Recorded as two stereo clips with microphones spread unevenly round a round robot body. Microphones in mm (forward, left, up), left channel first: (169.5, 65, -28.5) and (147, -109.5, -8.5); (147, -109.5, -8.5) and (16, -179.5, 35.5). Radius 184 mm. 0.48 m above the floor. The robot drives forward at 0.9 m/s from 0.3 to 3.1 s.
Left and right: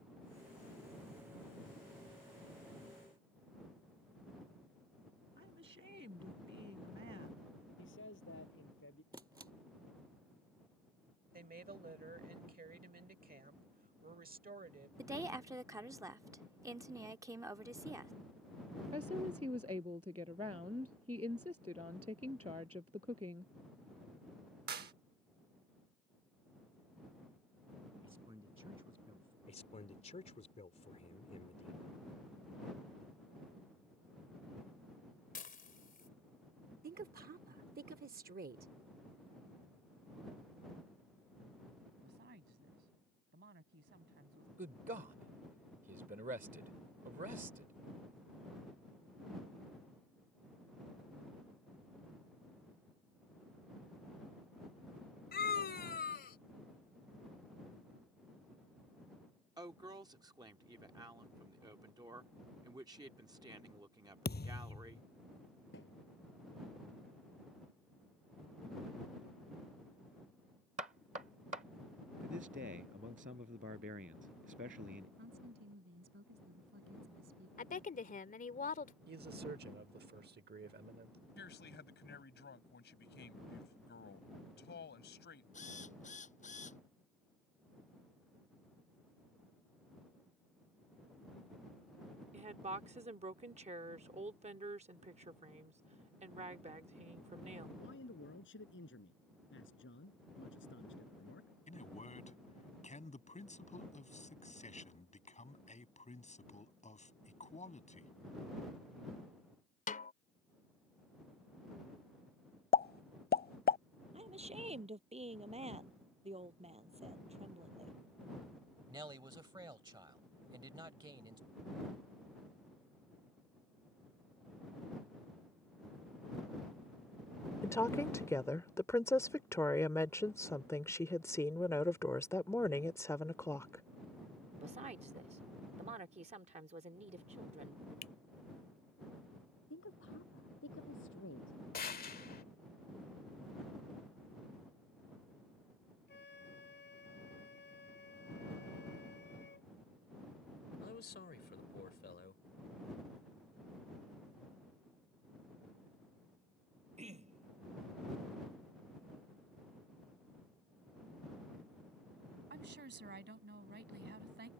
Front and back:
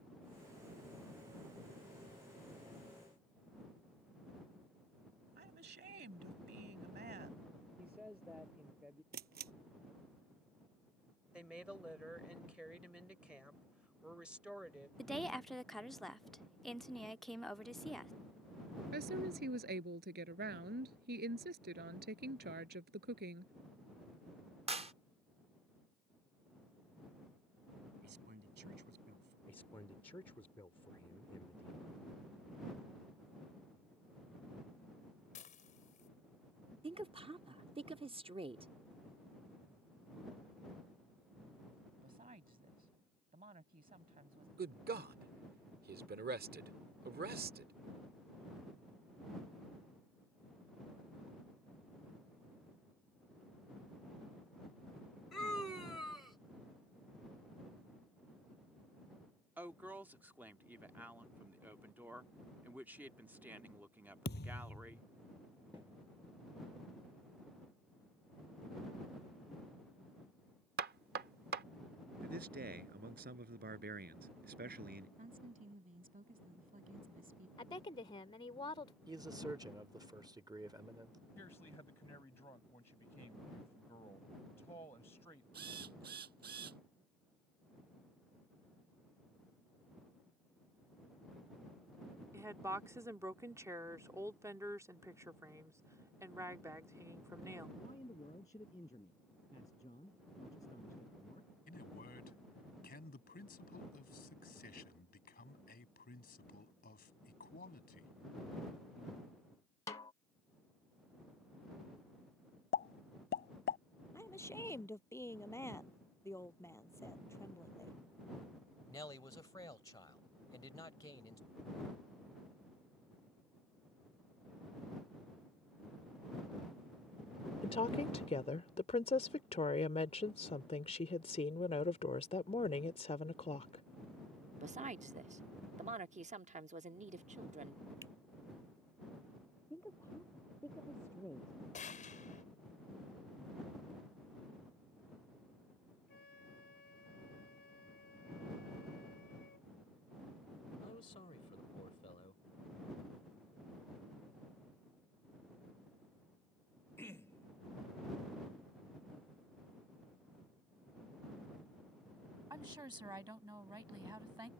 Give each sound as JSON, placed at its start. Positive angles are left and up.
{"t": 5.3, "sound": "a woman speaking", "azimuth_deg": -160}
{"t": 7.8, "sound": "a man speaking", "azimuth_deg": 120}
{"t": 9.1, "sound": "a camera shutter", "azimuth_deg": -175}
{"t": 11.3, "sound": "a woman speaking", "azimuth_deg": -60}
{"t": 15.0, "sound": "a woman speaking", "azimuth_deg": -30}
{"t": 18.9, "sound": "a woman speaking", "azimuth_deg": -170}
{"t": 24.7, "sound": "a clap", "azimuth_deg": -95}
{"t": 28.0, "sound": "a man speaking", "azimuth_deg": -175}
{"t": 29.5, "sound": "a man speaking", "azimuth_deg": 80}
{"t": 35.4, "sound": "dishes clattering", "azimuth_deg": 55}
{"t": 36.8, "sound": "a woman speaking", "azimuth_deg": -90}
{"t": 42.0, "sound": "a woman speaking", "azimuth_deg": -120}
{"t": 44.6, "sound": "a man speaking", "azimuth_deg": -155}
{"t": 55.3, "sound": "a scream", "azimuth_deg": 110}
{"t": 59.6, "sound": "a woman speaking", "azimuth_deg": -50}
{"t": 64.2, "sound": "a thud", "azimuth_deg": 55}
{"t": 65.7, "sound": "a thud", "azimuth_deg": 130}
{"t": 70.8, "sound": "knocking", "azimuth_deg": -165}
{"t": 72.2, "sound": "a man speaking", "azimuth_deg": -160}
{"t": 75.2, "sound": "a woman speaking", "azimuth_deg": -120}
{"t": 77.6, "sound": "a woman speaking", "azimuth_deg": 70}
{"t": 79.1, "sound": "a man speaking", "azimuth_deg": -80}
{"t": 81.4, "sound": "a man speaking", "azimuth_deg": 100}
{"t": 85.5, "sound": "a drill", "azimuth_deg": 155}
{"t": 92.3, "sound": "a woman speaking", "azimuth_deg": -65}
{"t": 97.8, "sound": "a man speaking", "azimuth_deg": 105}
{"t": 101.7, "sound": "a man speaking", "azimuth_deg": 35}
{"t": 109.9, "sound": "a snare drum", "azimuth_deg": 80}
{"t": 112.7, "sound": "a pop", "azimuth_deg": 40}
{"t": 114.1, "sound": "a woman speaking", "azimuth_deg": -45}
{"t": 118.9, "sound": "a man speaking", "azimuth_deg": -30}
{"t": 127.6, "sound": "a woman speaking", "azimuth_deg": 15}
{"t": 134.6, "sound": "a woman speaking", "azimuth_deg": -130}
{"t": 138.0, "sound": "a finger snap", "azimuth_deg": 120}
{"t": 139.7, "sound": "a woman speaking", "azimuth_deg": 115}
{"t": 141.7, "sound": "a gunshot", "azimuth_deg": 55}
{"t": 146.1, "sound": "a flute", "azimuth_deg": 65}
{"t": 150.8, "sound": "a man speaking", "azimuth_deg": 80}
{"t": 157.0, "sound": "throat clearing", "azimuth_deg": -45}
{"t": 162.5, "sound": "a woman speaking", "azimuth_deg": -85}